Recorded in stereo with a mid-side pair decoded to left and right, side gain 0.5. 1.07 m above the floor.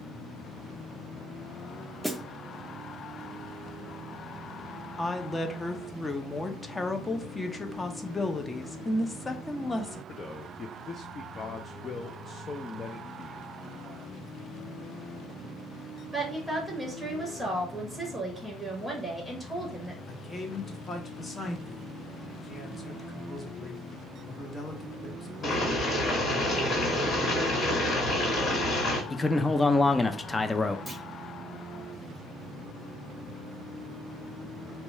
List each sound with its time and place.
2.0 s a snare drum: 5° right, 0.6 m
5.0 s a woman speaking: 20° left, 0.7 m
10.1 s a man speaking: 35° left, 0.6 m
16.1 s a woman speaking: 10° left, 1.4 m
20.1 s a man speaking: 25° left, 1.1 m
25.4 s boiling: 50° left, 1.9 m
29.1 s a man speaking: 20° left, 0.5 m
30.9 s a clunk: 10° right, 0.9 m